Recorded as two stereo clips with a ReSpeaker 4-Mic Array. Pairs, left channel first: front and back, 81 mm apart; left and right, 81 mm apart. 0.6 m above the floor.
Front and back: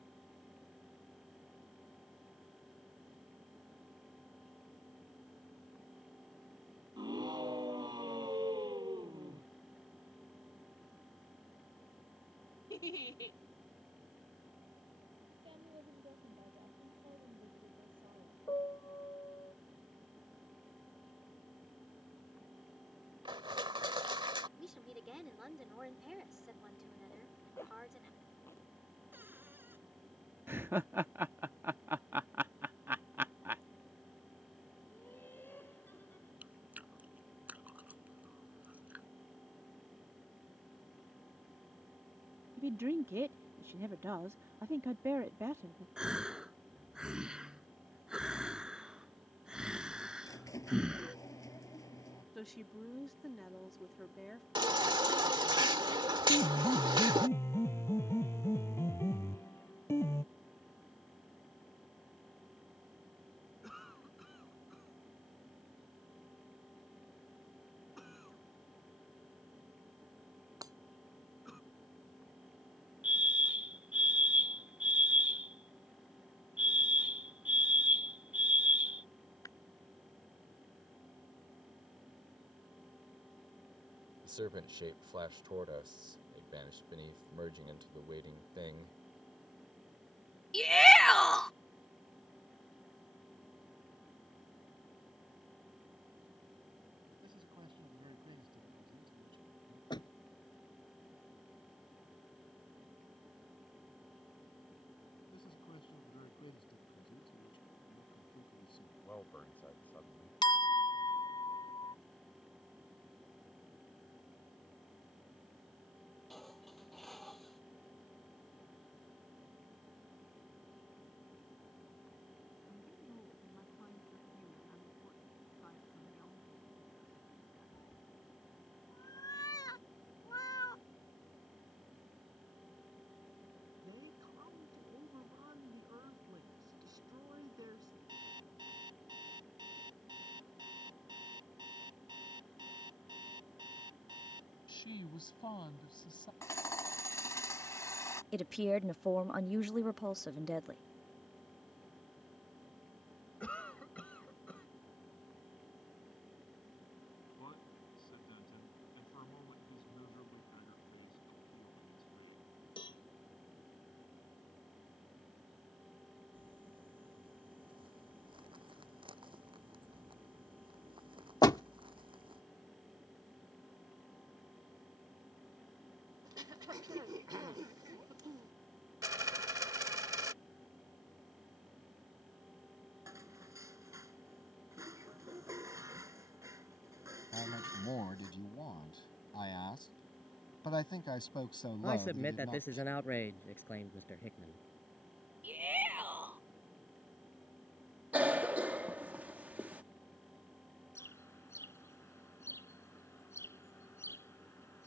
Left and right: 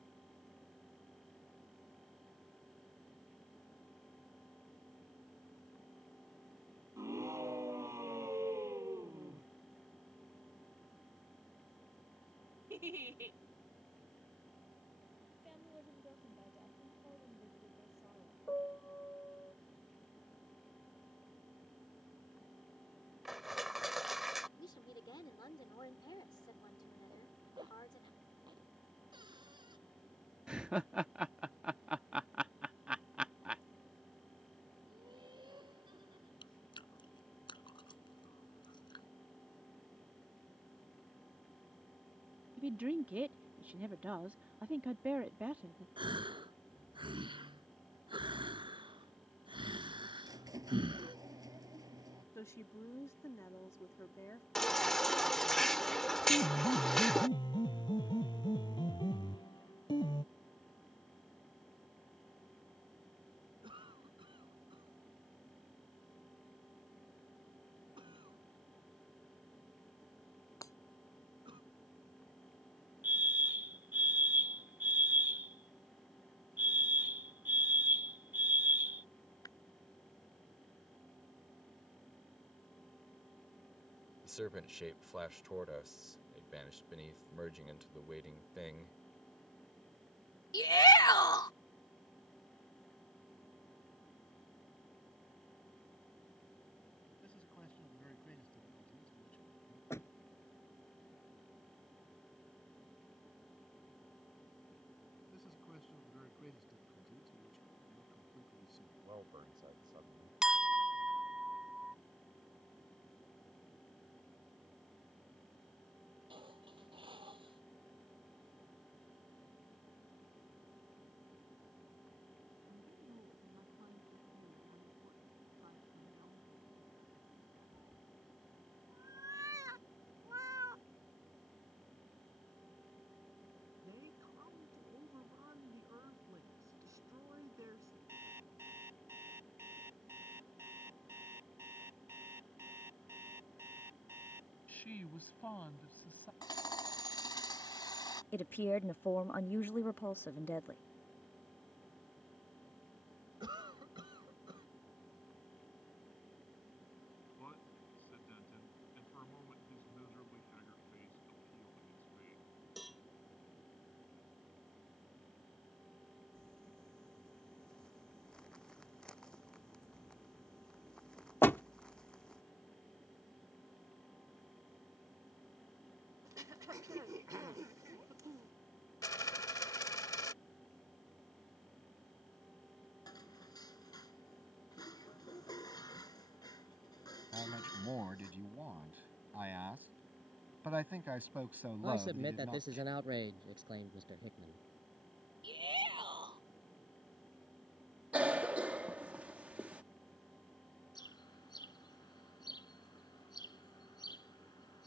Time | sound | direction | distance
7.0 | a scream | 145° right | ?
12.7 | a giggle | 35° right | ?
15.3 | a woman speaking | straight behind | ?
18.5 | a piano | 25° left | ?
23.2 | crushing | 175° right | ?
24.6 | a woman speaking | 95° left | ?
27.1 | a zipper | 60° right | ?
29.1 | a cupboard door | 115° right | ?
30.5 | laughter | 155° right | ?
34.9 | laughter | 65° right | ?
36.4 | chewing | 110° left | ?
42.6 | a woman speaking | 150° right | ?
46.0 | a gasp | 100° right | ?
50.2 | a squeak | 50° right | ?
52.4 | a woman speaking | 85° left | ?
54.5 | a baby crying | 175° left | ?
56.3 | a piano | 60° left | ?
63.6 | a cough | 90° right | ?
70.6 | breaking glass | 135° left | ?
73.0 | a fire alarm | 125° right | ?
79.5 | tapping | 45° left | ?
84.2 | a man speaking | 175° right | ?
90.5 | a shout | 85° left | ?
97.2 | a man speaking | 165° left | ?
99.9 | a door slam | 30° left | ?
105.3 | a man speaking | straight ahead | ?
109.0 | a man speaking | 70° right | ?
110.4 | a clink | 10° right | ?
116.3 | dishes clattering | 90° right | ?
122.7 | a woman speaking | 75° right | ?
127.7 | a cat meowing | 40° right | ?
133.8 | a woman speaking | 140° right | ?
138.1 | an alarm clock | 150° right | ?
144.7 | a woman speaking | 20° left | ?
146.4 | hammering | 55° left | ?
148.3 | a woman speaking | 95° left | ?
153.4 | a cough | 75° right | ?
157.4 | a man speaking | 20° left | ?
162.8 | a cowbell | straight ahead | ?
166.3 | crumpling | 170° left | ?
171.4 | a door slam | 30° left | ?
176.2 | throat clearing | 140° right | ?
179.0 | a dropped coin | 135° left | ?
183.1 | dishes clattering | 130° left | ?
187.3 | a man speaking | 20° right | ?
191.8 | a man speaking | 65° right | ?
195.4 | a shout | 110° right | ?
198.1 | a cough | 140° right | ?
200.9 | a bird | 60° left | ?